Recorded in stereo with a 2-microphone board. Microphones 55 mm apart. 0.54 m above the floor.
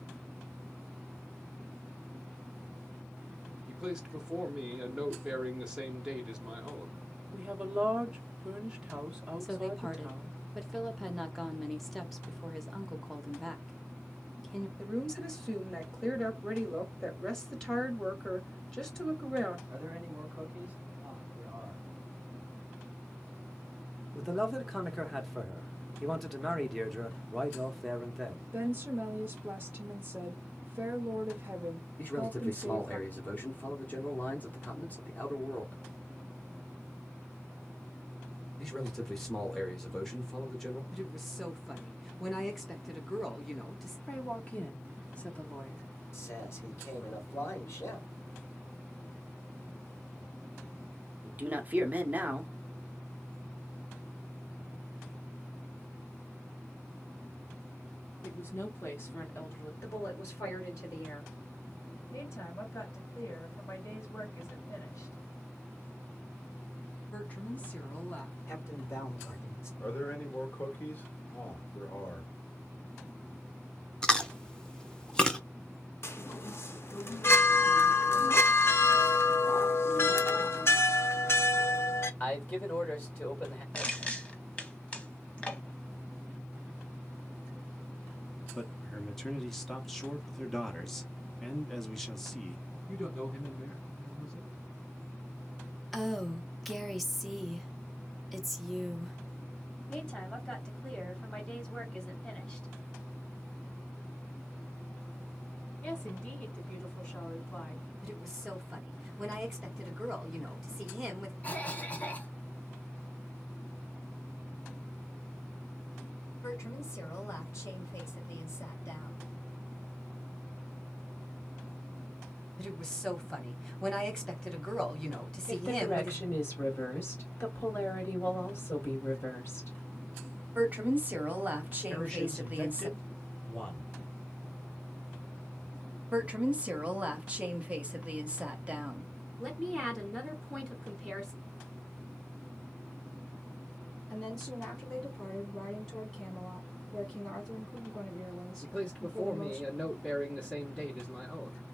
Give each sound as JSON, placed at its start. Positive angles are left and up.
{"t": 3.7, "sound": "a man speaking", "side_deg": -15, "distance_m": 0.9}
{"t": 7.3, "sound": "a woman speaking", "side_deg": -15, "distance_m": 0.8}
{"t": 9.4, "sound": "a woman speaking", "side_deg": 0, "distance_m": 0.7}
{"t": 14.8, "sound": "a woman speaking", "side_deg": 10, "distance_m": 1.3}
{"t": 19.7, "sound": "a man speaking", "side_deg": -25, "distance_m": 1.3}
{"t": 24.1, "sound": "a man speaking", "side_deg": 0, "distance_m": 0.7}
{"t": 28.5, "sound": "a woman speaking", "side_deg": -30, "distance_m": 0.7}
{"t": 32.0, "sound": "a man speaking", "side_deg": 30, "distance_m": 1.0}
{"t": 38.6, "sound": "a man speaking", "side_deg": 5, "distance_m": 1.1}
{"t": 40.9, "sound": "a woman speaking", "side_deg": 0, "distance_m": 0.8}
{"t": 44.1, "sound": "a woman speaking", "side_deg": 20, "distance_m": 0.9}
{"t": 46.1, "sound": "a man speaking", "side_deg": 55, "distance_m": 1.8}
{"t": 51.2, "sound": "a man speaking", "side_deg": -30, "distance_m": 0.7}
{"t": 58.2, "sound": "a woman speaking", "side_deg": 45, "distance_m": 1.0}
{"t": 59.8, "sound": "a woman speaking", "side_deg": 65, "distance_m": 2.0}
{"t": 62.1, "sound": "a woman speaking", "side_deg": 65, "distance_m": 2.0}
{"t": 67.1, "sound": "a woman speaking", "side_deg": 30, "distance_m": 0.9}
{"t": 68.5, "sound": "a man speaking", "side_deg": 55, "distance_m": 2.0}
{"t": 69.8, "sound": "a man speaking", "side_deg": 40, "distance_m": 1.3}
{"t": 74.0, "sound": "chewing", "side_deg": 15, "distance_m": 0.5}
{"t": 76.0, "sound": "a chime", "side_deg": 50, "distance_m": 0.6}
{"t": 82.2, "sound": "a man speaking", "side_deg": 45, "distance_m": 2.0}
{"t": 83.7, "sound": "crushing", "side_deg": 25, "distance_m": 0.8}
{"t": 88.5, "sound": "a man speaking", "side_deg": 5, "distance_m": 0.7}
{"t": 92.9, "sound": "a man speaking", "side_deg": 15, "distance_m": 1.5}
{"t": 95.9, "sound": "a woman speaking", "side_deg": 0, "distance_m": 0.7}
{"t": 99.9, "sound": "a woman speaking", "side_deg": 15, "distance_m": 1.3}
{"t": 105.8, "sound": "a woman speaking", "side_deg": 30, "distance_m": 1.8}
{"t": 108.0, "sound": "a woman speaking", "side_deg": 0, "distance_m": 1.3}
{"t": 111.4, "sound": "a cough", "side_deg": 30, "distance_m": 0.7}
{"t": 116.4, "sound": "a woman speaking", "side_deg": 60, "distance_m": 1.9}
{"t": 122.6, "sound": "a woman speaking", "side_deg": 10, "distance_m": 1.2}
{"t": 125.5, "sound": "a woman speaking", "side_deg": 55, "distance_m": 2.0}
{"t": 130.6, "sound": "a woman speaking", "side_deg": -35, "distance_m": 1.0}
{"t": 131.9, "sound": "a man speaking", "side_deg": 15, "distance_m": 1.0}
{"t": 136.1, "sound": "a woman speaking", "side_deg": -25, "distance_m": 0.8}
{"t": 139.4, "sound": "a woman speaking", "side_deg": 5, "distance_m": 1.0}
{"t": 144.1, "sound": "a woman speaking", "side_deg": 15, "distance_m": 1.6}
{"t": 148.6, "sound": "a man speaking", "side_deg": 20, "distance_m": 1.3}